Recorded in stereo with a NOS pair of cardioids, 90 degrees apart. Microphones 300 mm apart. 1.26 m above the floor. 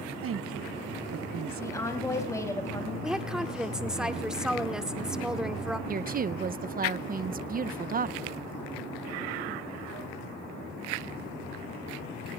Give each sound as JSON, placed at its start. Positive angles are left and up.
{"t": 0.2, "sound": "a woman speaking", "azimuth_deg": -50, "distance_m": 1.0}
{"t": 1.6, "sound": "a woman speaking", "azimuth_deg": 10, "distance_m": 5.5}
{"t": 3.0, "sound": "a woman speaking", "azimuth_deg": -5, "distance_m": 1.7}
{"t": 5.9, "sound": "a woman speaking", "azimuth_deg": -30, "distance_m": 0.6}